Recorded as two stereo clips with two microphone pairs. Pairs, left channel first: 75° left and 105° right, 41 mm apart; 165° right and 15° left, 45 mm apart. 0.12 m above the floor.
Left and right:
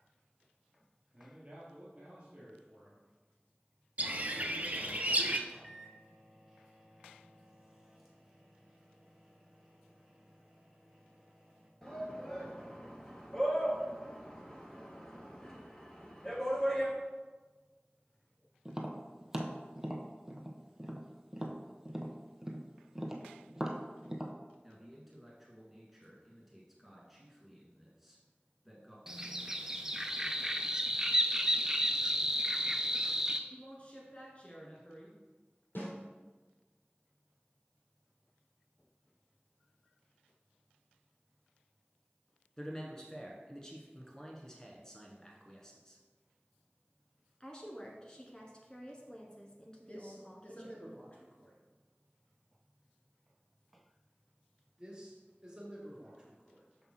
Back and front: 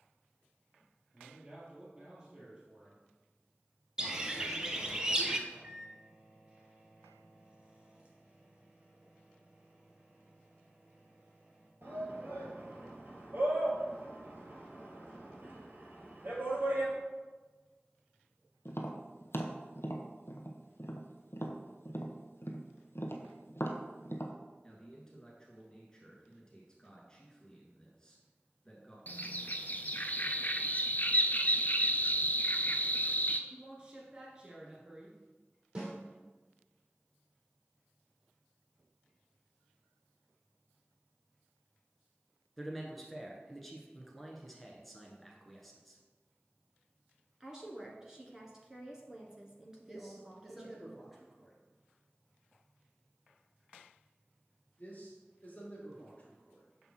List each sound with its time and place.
1.1 s a man speaking: 55° right, 2 m
4.0 s a bird: 65° right, 0.6 m
5.5 s a microwave: 30° right, 1.2 m
11.8 s a shout: straight ahead, 1.7 m
18.6 s tapping: 175° left, 0.8 m
24.6 s a man speaking: 175° left, 1.6 m
29.1 s a bird: 175° right, 0.5 m
33.5 s a man speaking: 60° left, 1.3 m
35.8 s a snare drum: 75° left, 3 m
42.6 s a man speaking: 115° left, 1.1 m
47.4 s a woman speaking: 70° left, 1.2 m
49.9 s a man speaking: 105° left, 1.8 m
54.8 s a man speaking: 170° right, 2 m